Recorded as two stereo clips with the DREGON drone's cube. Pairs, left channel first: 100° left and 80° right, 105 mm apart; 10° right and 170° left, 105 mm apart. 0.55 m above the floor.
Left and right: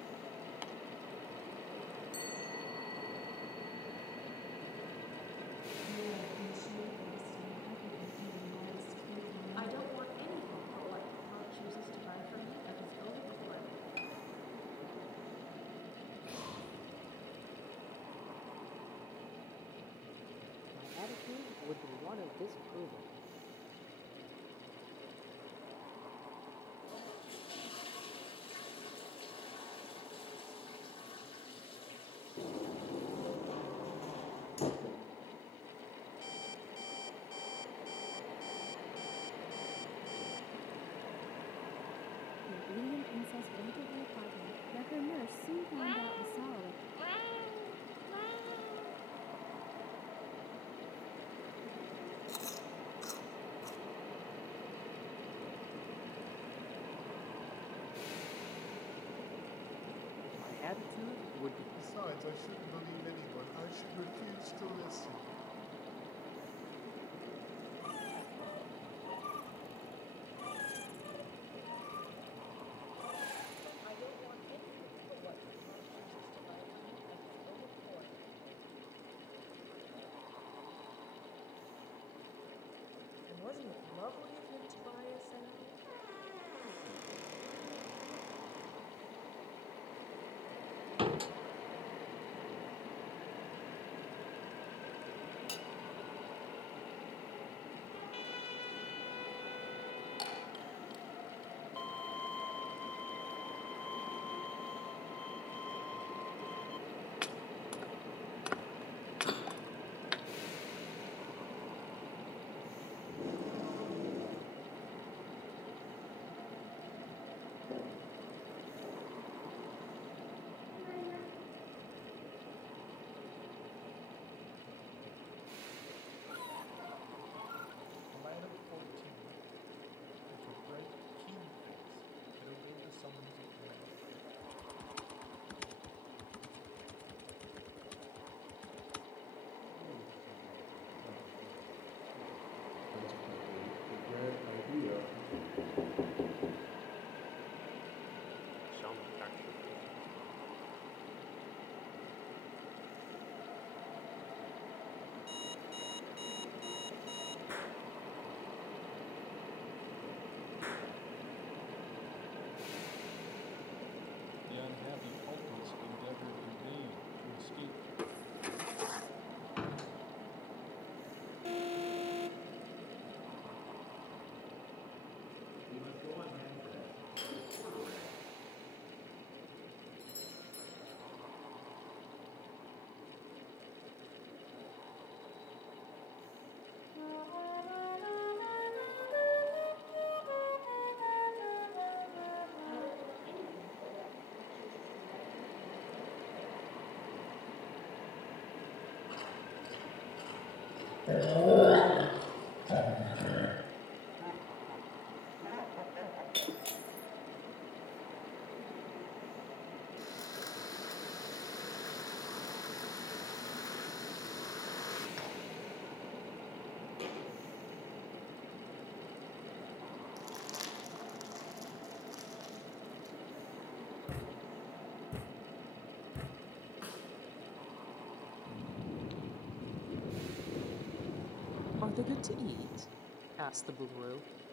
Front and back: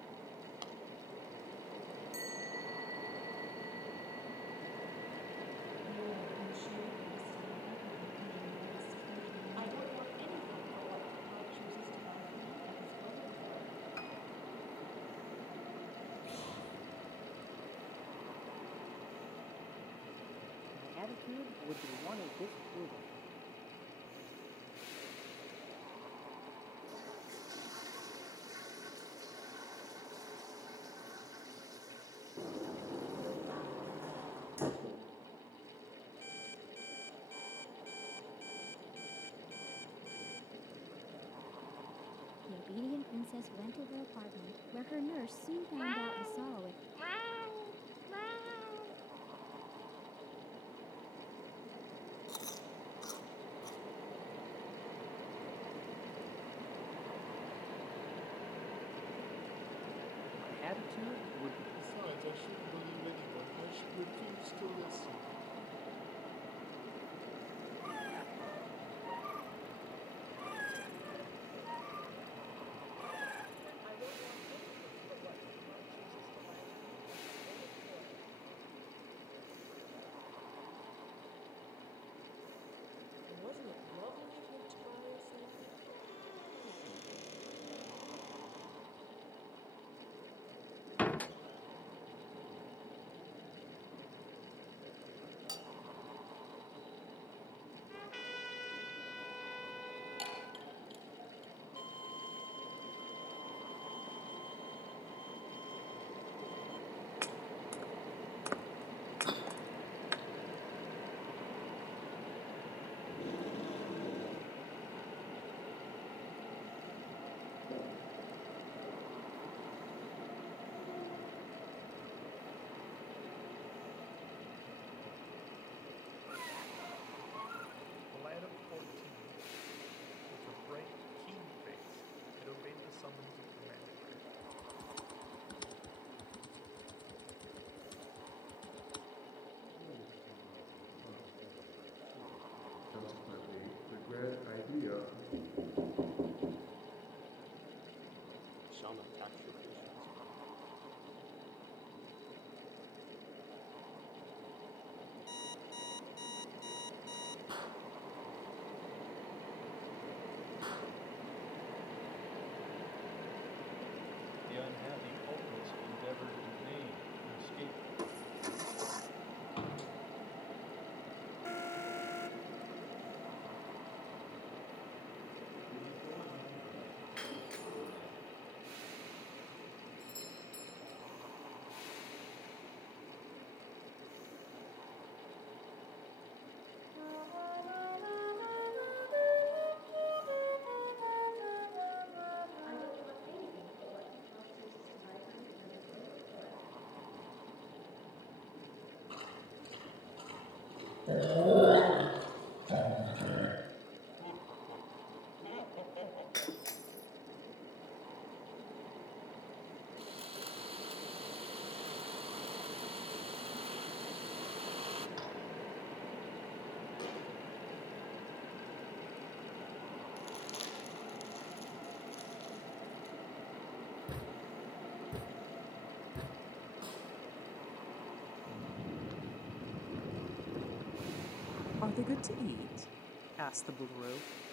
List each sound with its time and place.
0.6 s tapping: 150° right, 3 m
2.1 s a bell: 120° left, 1.6 m
5.9 s a woman speaking: 160° left, 4.5 m
9.6 s a woman speaking: 140° left, 4.5 m
14.0 s a piano: 70° right, 3 m
16.2 s an explosion: straight ahead, 6.5 m
20.7 s a man speaking: 120° right, 0.9 m
26.8 s a toilet flushing: 120° left, 1.4 m
32.4 s a sliding door: 100° left, 4 m
34.8 s footsteps: 135° left, 2.5 m
36.2 s an alarm clock: 60° left, 1.6 m
42.5 s a woman speaking: 70° left, 0.6 m
45.7 s a cat meowing: 70° left, 0.9 m
52.3 s chewing: 40° left, 3 m
60.4 s a man speaking: 100° left, 1.1 m
61.8 s a man speaking: 150° left, 2.5 m
67.8 s a squeak: 90° left, 1.0 m
73.8 s a woman speaking: 125° left, 3 m
83.3 s a woman speaking: 160° left, 2.5 m
85.8 s a squeak: 5° right, 4.5 m
91.0 s a door slam: 85° right, 0.6 m
95.5 s a bell: 120° left, 1.8 m
97.9 s a trumpet: 80° left, 5 m
100.2 s a chime: 145° left, 6 m
101.8 s a violin: 20° left, 1.3 m
107.2 s chopping: 150° right, 1.4 m
109.2 s a cough: 130° left, 6 m
113.1 s tape being pulled: 15° right, 6 m
117.7 s footsteps: 10° left, 6.5 m; by 119.7 s 5° left, 6 m
120.7 s a child speaking: 5° right, 6.5 m
126.3 s a squeak: 120° right, 1.1 m
128.1 s a man speaking: 105° right, 2.5 m
134.4 s typing on a keyboard: 25° left, 0.6 m
139.6 s a man speaking: 35° right, 7.5 m
142.9 s a man speaking: 60° right, 8.5 m
145.3 s knocking: 170° left, 0.5 m
148.6 s a man speaking: 170° left, 1.5 m
155.3 s an alarm clock: 65° right, 1.0 m
157.5 s a gunshot: 145° right, 2.5 m
164.5 s a man speaking: 110° right, 2.5 m
167.9 s crushing: 150° right, 1.2 m
169.6 s a door slam: 20° left, 4 m
171.4 s an alarm: 75° right, 2 m
175.7 s a man speaking: 25° left, 7 m
177.2 s breaking glass: 70° left, 5 m
180.0 s a doorbell: 25° left, 4.5 m
186.9 s a flute: 130° left, 2 m
192.7 s a woman speaking: 70° right, 9.5 m
199.1 s chewing: 140° left, 9 m
204.2 s laughter: 15° right, 3 m
206.3 s breaking glass: 60° right, 1.0 m
210.0 s sawing: 155° left, 1.5 m
215.2 s tapping: 140° right, 8.5 m
217.0 s a thud: 55° right, 9.5 m
220.2 s crumpling: 25° right, 6 m
224.1 s a thud: 145° right, 1.3 m
226.8 s a snare drum: 155° right, 8 m
228.5 s snoring: 115° left, 3.5 m
231.8 s a woman speaking: 65° right, 0.8 m